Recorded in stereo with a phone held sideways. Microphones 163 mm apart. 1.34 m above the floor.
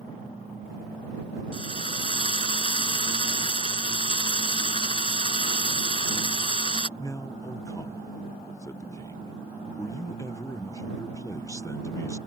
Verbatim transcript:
Now, O come, said the king, were you ever in a higher place than to be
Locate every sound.
1.5 s a drill: 35° left (ahead or behind)
7.0 s a man speaking: 20° left (ahead or behind)